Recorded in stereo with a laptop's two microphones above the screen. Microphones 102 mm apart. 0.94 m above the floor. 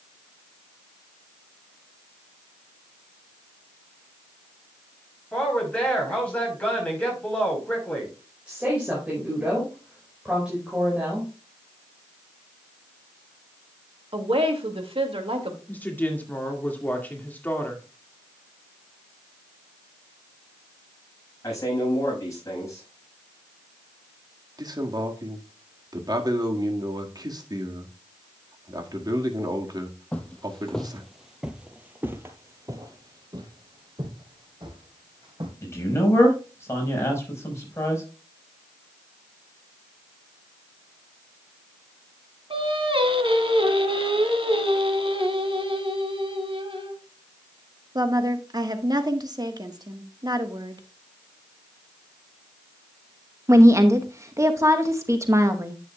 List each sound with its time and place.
5.3 s a woman speaking: 10° left (ahead or behind), 7.5 m
8.5 s a woman speaking: 10° right (ahead or behind), 4.5 m
14.1 s a woman speaking: 65° right (ahead or behind), 1.9 m
15.7 s a woman speaking: 15° left (ahead or behind), 2 m
21.4 s a man speaking: 30° left (ahead or behind), 6 m
24.6 s a man speaking: 40° right (ahead or behind), 1.8 m
30.1 s footsteps: 15° left (ahead or behind), 1.4 m; by 35.5 s 50° right (ahead or behind), 2 m
35.6 s a man speaking: 25° left (ahead or behind), 5 m
42.5 s singing: 60° right (ahead or behind), 1.5 m
48.0 s a woman speaking: 40° right (ahead or behind), 1.4 m
53.5 s a woman speaking: 30° right (ahead or behind), 1.0 m